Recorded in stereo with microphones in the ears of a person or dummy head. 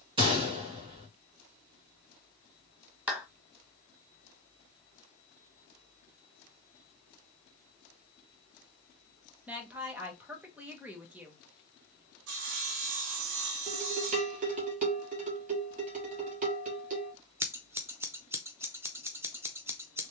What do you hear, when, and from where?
0.2 s a gunshot: 30° right (ahead or behind), 1.9 m
3.1 s a clap: 5° right (ahead or behind), 0.9 m
9.5 s a woman speaking: 10° right (ahead or behind), 1.3 m
12.3 s sawing: 65° right (ahead or behind), 1.1 m
13.7 s dishes clattering: 45° right (ahead or behind), 1.3 m
17.4 s scissors: 10° right (ahead or behind), 0.6 m